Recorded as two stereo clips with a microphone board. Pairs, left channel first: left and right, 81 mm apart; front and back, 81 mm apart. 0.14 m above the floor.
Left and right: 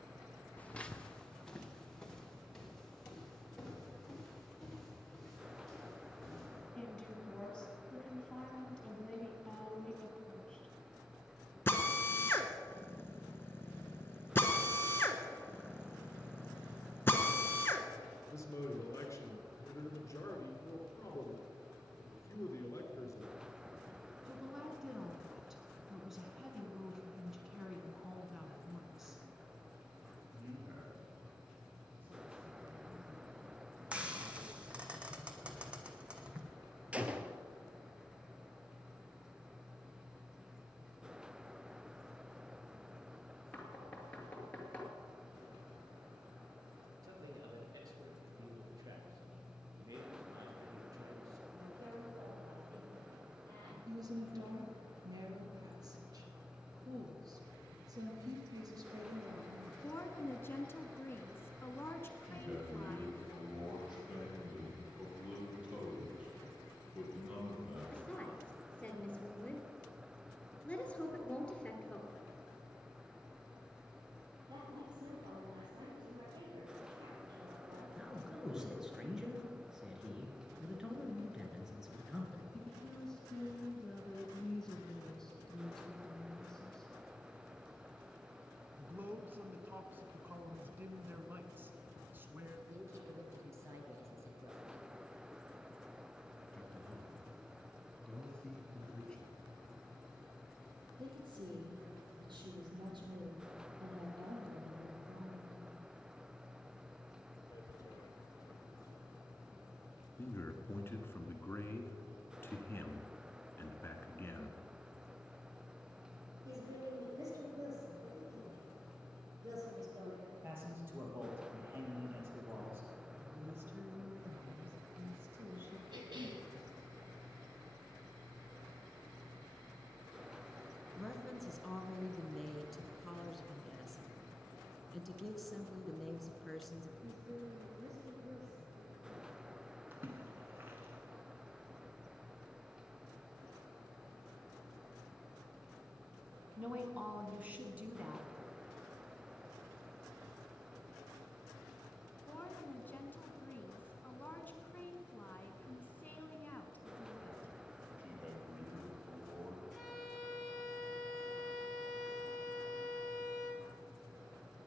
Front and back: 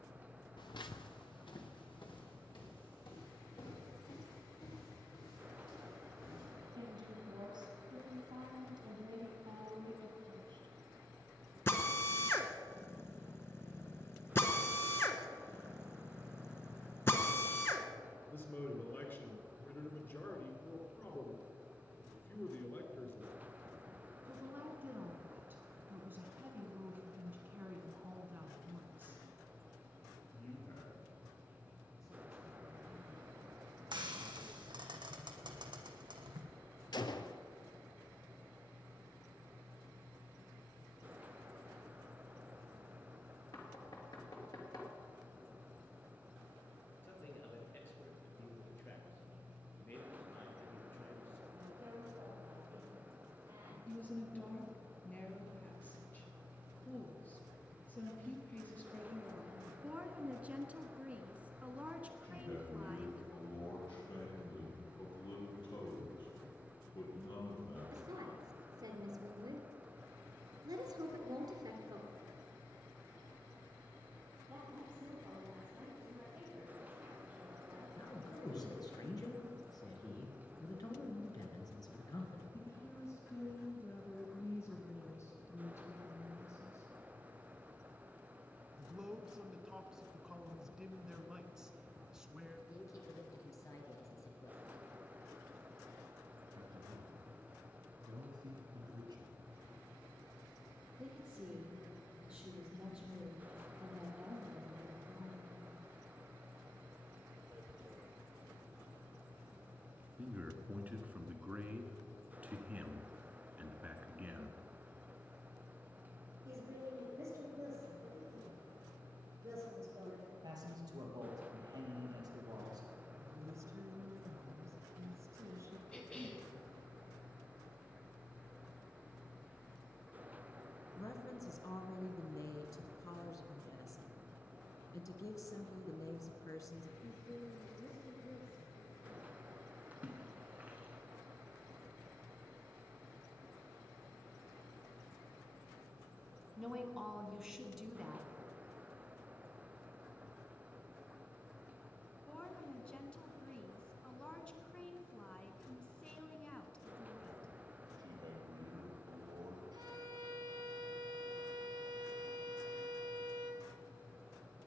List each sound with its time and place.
0.6 s footsteps: 20° left, 0.6 m; by 6.6 s 5° left, 8.5 m
6.8 s a woman speaking: 170° left, 3 m
11.7 s a drill: 45° left, 1.0 m
18.3 s a man speaking: 55° left, 1.9 m
24.2 s a woman speaking: 170° right, 1.1 m
30.3 s a man speaking: 30° right, 2.5 m
33.9 s frying: 165° right, 1.2 m
36.9 s a gunshot: 15° right, 0.8 m
43.5 s knocking: 20° left, 2.5 m
47.0 s a man speaking: 60° right, 3 m
51.5 s a woman speaking: 125° right, 6 m
53.9 s a woman speaking: 70° right, 2.5 m
59.8 s a woman speaking: 120° left, 1.2 m
62.2 s a man speaking: 15° right, 4.5 m
67.9 s a woman speaking: 160° left, 1.9 m
74.5 s a woman speaking: 115° right, 3.5 m
78.0 s a man speaking: 10° right, 2.5 m
82.5 s a woman speaking: 10° left, 1.6 m
88.8 s a man speaking: 110° right, 1.1 m
92.7 s a woman speaking: 40° right, 2.5 m
96.5 s a man speaking: 170° left, 3 m
101.0 s a woman speaking: 105° right, 4 m
107.5 s tearing paper: 110° left, 1.4 m
110.2 s a man speaking: 125° left, 1.3 m
116.5 s a woman speaking: 130° right, 4 m
120.4 s a man speaking: 150° right, 3.5 m
123.2 s a woman speaking: 145° right, 2.5 m
125.9 s a cough: 80° right, 3 m
131.0 s a woman speaking: straight ahead, 1.4 m
137.0 s a woman speaking: 55° right, 1.8 m
139.9 s a splash: 125° right, 1.6 m
146.6 s a woman speaking: 105° right, 1.4 m
152.3 s a woman speaking: 60° left, 1.2 m
158.0 s a man speaking: 160° right, 3 m
159.7 s a violin: straight behind, 2 m